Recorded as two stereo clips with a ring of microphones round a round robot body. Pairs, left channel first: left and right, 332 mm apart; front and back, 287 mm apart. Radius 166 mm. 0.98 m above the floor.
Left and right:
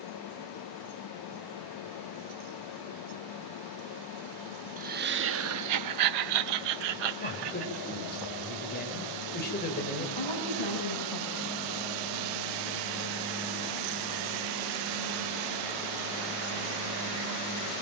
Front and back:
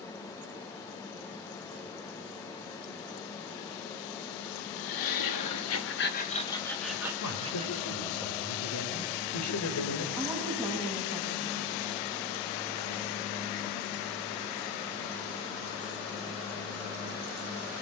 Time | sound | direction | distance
4.8 | laughter | 25° right | 1.5 m
7.2 | a man speaking | 25° left | 5 m
10.2 | a woman speaking | 85° left | 7.5 m